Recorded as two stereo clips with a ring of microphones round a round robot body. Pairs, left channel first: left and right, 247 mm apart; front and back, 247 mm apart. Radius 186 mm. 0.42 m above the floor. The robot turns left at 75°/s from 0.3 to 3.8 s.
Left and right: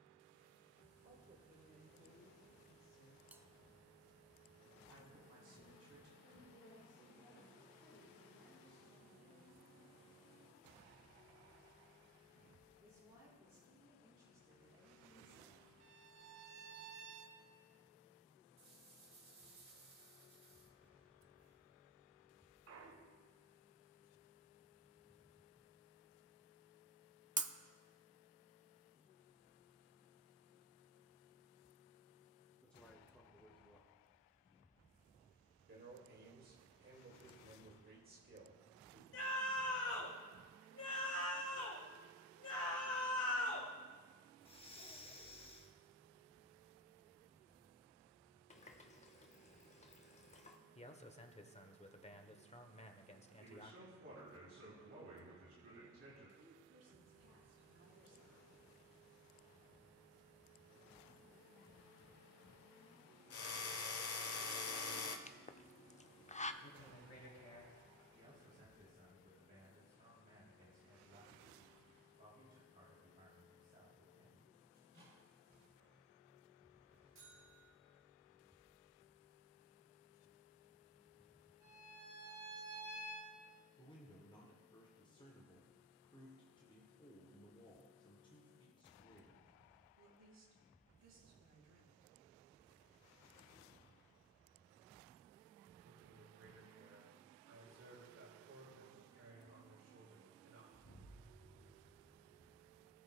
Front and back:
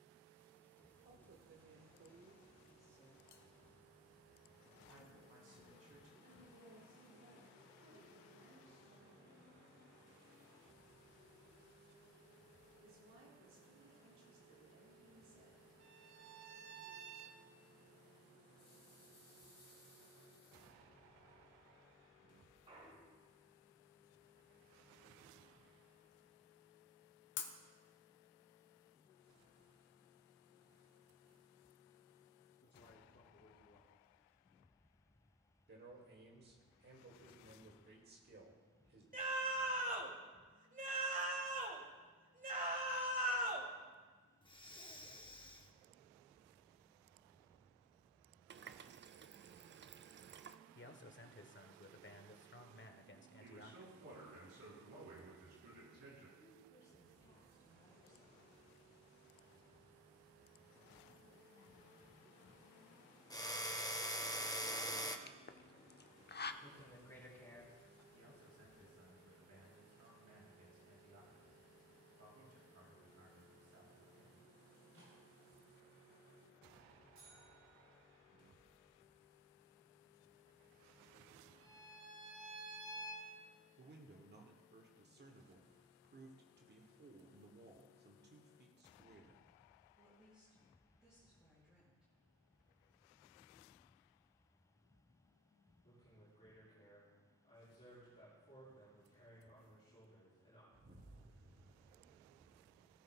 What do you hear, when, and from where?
1.0 s a woman speaking: 135° right, 1.2 m; by 3.2 s 60° left, 1.2 m
3.3 s a bell: 5° right, 0.9 m; by 3.5 s 15° right, 0.9 m
4.9 s a man speaking: 135° right, 3 m
6.2 s a woman speaking: 170° left, 5.5 m
12.8 s a woman speaking: 165° right, 5.5 m
15.8 s a violin: 135° right, 0.6 m
18.6 s a rattle: 60° right, 6 m
22.7 s a clunk: 110° right, 1.2 m
27.4 s breaking glass: 30° right, 0.9 m
32.6 s a man speaking: 5° left, 1.8 m
35.7 s a man speaking: 135° right, 2.5 m
39.1 s a scream: 125° left, 3 m
44.4 s breathing: 50° left, 1.2 m
48.5 s a running tap: 145° left, 0.6 m
50.8 s a man speaking: 30° left, 1.4 m
53.4 s a man speaking: 140° right, 5 m
56.4 s a woman speaking: 70° right, 5.5 m
63.3 s a drill: 75° left, 1.2 m
65.3 s a pop: 35° left, 0.7 m
66.6 s a man speaking: 80° left, 3.5 m
68.1 s a man speaking: 150° right, 2.5 m
74.7 s a microwave: 150° right, 6.5 m
77.2 s a buzzer: 115° right, 5.5 m
81.6 s a violin: 170° right, 7 m
83.8 s a man speaking: 155° left, 1.3 m
90.0 s a woman speaking: 95° right, 5 m
95.8 s a man speaking: 70° right, 7 m
100.7 s an explosion: 130° left, 4 m